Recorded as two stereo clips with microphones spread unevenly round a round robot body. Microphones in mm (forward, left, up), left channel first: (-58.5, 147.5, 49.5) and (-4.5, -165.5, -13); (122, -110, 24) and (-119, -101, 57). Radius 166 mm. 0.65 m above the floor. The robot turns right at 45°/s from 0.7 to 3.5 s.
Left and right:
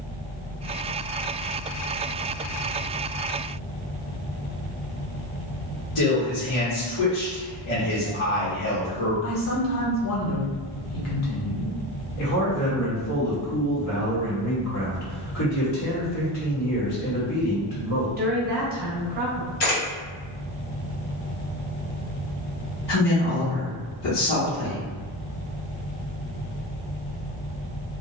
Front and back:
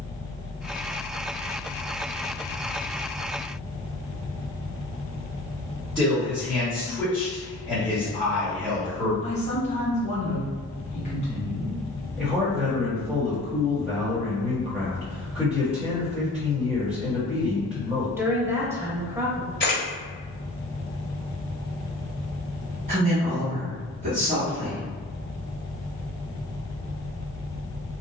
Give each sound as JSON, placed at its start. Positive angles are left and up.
{"t": 6.0, "sound": "a man speaking", "azimuth_deg": 80, "distance_m": 1.3}
{"t": 9.2, "sound": "a man speaking", "azimuth_deg": 55, "distance_m": 1.0}
{"t": 12.2, "sound": "a man speaking", "azimuth_deg": 85, "distance_m": 1.4}
{"t": 18.2, "sound": "a woman speaking", "azimuth_deg": -95, "distance_m": 1.0}
{"t": 19.6, "sound": "a camera shutter", "azimuth_deg": 55, "distance_m": 1.9}
{"t": 22.9, "sound": "a woman speaking", "azimuth_deg": 125, "distance_m": 1.3}